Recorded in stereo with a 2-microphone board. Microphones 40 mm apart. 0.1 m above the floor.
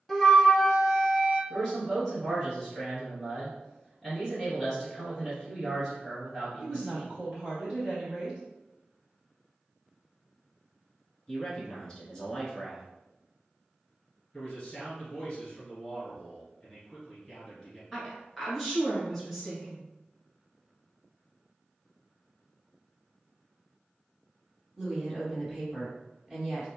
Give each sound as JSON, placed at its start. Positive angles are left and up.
{"t": 0.1, "sound": "a flute", "side_deg": 5, "distance_m": 1.1}
{"t": 1.5, "sound": "a man speaking", "side_deg": 10, "distance_m": 1.7}
{"t": 6.6, "sound": "a woman speaking", "side_deg": 0, "distance_m": 1.3}
{"t": 11.3, "sound": "a man speaking", "side_deg": 20, "distance_m": 1.2}
{"t": 14.3, "sound": "a man speaking", "side_deg": 20, "distance_m": 1.7}
{"t": 17.9, "sound": "a woman speaking", "side_deg": -5, "distance_m": 1.3}
{"t": 24.8, "sound": "a woman speaking", "side_deg": -20, "distance_m": 1.9}